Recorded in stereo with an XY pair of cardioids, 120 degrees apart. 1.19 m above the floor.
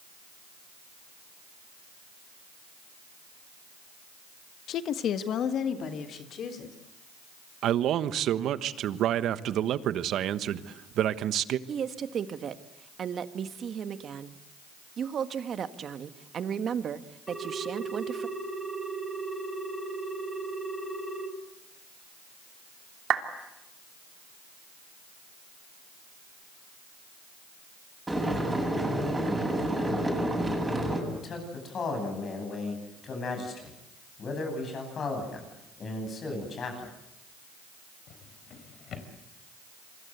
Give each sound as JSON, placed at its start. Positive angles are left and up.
{"t": 4.7, "sound": "a woman speaking", "azimuth_deg": 60, "distance_m": 1.0}
{"t": 7.6, "sound": "a man speaking", "azimuth_deg": -65, "distance_m": 1.3}
{"t": 11.7, "sound": "a woman speaking", "azimuth_deg": -45, "distance_m": 1.6}
{"t": 17.3, "sound": "a ringtone", "azimuth_deg": 0, "distance_m": 4.0}
{"t": 23.1, "sound": "a clap", "azimuth_deg": -55, "distance_m": 3.0}
{"t": 28.1, "sound": "boiling", "azimuth_deg": -10, "distance_m": 9.0}
{"t": 31.1, "sound": "a man speaking", "azimuth_deg": 40, "distance_m": 10.0}
{"t": 38.1, "sound": "a drawer", "azimuth_deg": 60, "distance_m": 4.0}